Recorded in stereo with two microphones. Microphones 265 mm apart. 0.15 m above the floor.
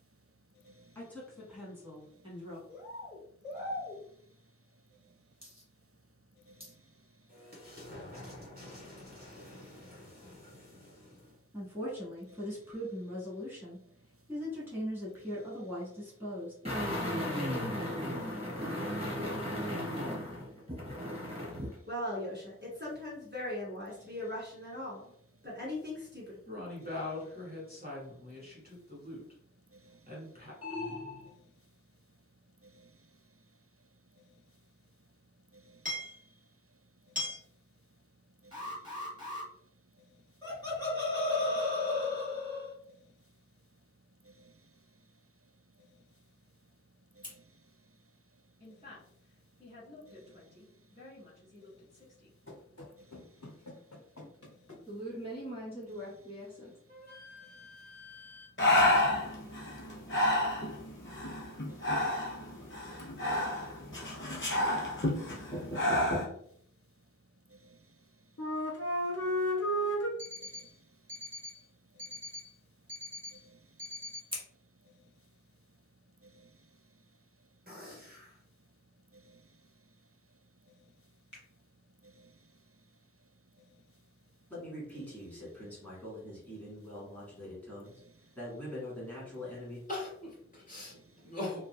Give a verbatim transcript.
I took the pencil and wrote. Unfortunately for this prudent resolution, his entertainers appeared otherwise disposed. Well, Alyosha, it's sometimes very unwise to be a Russian at all, but anything stupid... Ronnie bowed her head silently as she took the lute and pat... In fact, he had looked at twenty very much as he looked at sixty. The lured many minds into acquiescence. Let me repeat to you, said Prince Michael in his even, well-modulated tones, that women are the natural enemy...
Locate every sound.
0.9 s a woman speaking: 10° left (ahead or behind), 1.1 m; by 2.6 s 25° right (ahead or behind), 1.2 m
2.7 s a bird: 40° left (ahead or behind), 1.4 m
5.4 s a dropped coin: 10° right (ahead or behind), 1.8 m
7.3 s an explosion: 35° right (ahead or behind), 1.4 m
11.5 s a woman speaking: 10° right (ahead or behind), 1.3 m
16.6 s a drill: 20° right (ahead or behind), 1.4 m
21.9 s a woman speaking: 40° right (ahead or behind), 1.8 m
26.5 s a woman speaking: 35° right (ahead or behind), 1.4 m
30.6 s an alarm: 20° left (ahead or behind), 1.5 m
35.9 s hammering: 30° right (ahead or behind), 1.0 m
38.5 s an alarm: 15° right (ahead or behind), 1.5 m
40.4 s laughter: 15° left (ahead or behind), 1.5 m
47.2 s scissors: 15° right (ahead or behind), 1.5 m
48.6 s a woman speaking: 20° right (ahead or behind), 1.4 m
52.5 s running footsteps: 45° left (ahead or behind), 0.9 m; by 54.8 s 55° left (ahead or behind), 1.5 m
54.9 s a woman speaking: 20° left (ahead or behind), 1.5 m
56.9 s a flute: 35° left (ahead or behind), 0.6 m
58.6 s breathing: 45° left (ahead or behind), 0.9 m
65.3 s knocking: 10° left (ahead or behind), 1.5 m
68.4 s a flute: 60° left (ahead or behind), 0.6 m
70.2 s an alarm clock: 40° right (ahead or behind), 0.7 m
74.3 s scissors: 20° right (ahead or behind), 0.8 m
77.7 s a gunshot: 35° right (ahead or behind), 1.1 m
81.3 s a finger snap: 40° left (ahead or behind), 1.7 m
84.5 s a man speaking: 5° left (ahead or behind), 1.4 m
89.9 s crying: 30° left (ahead or behind), 1.8 m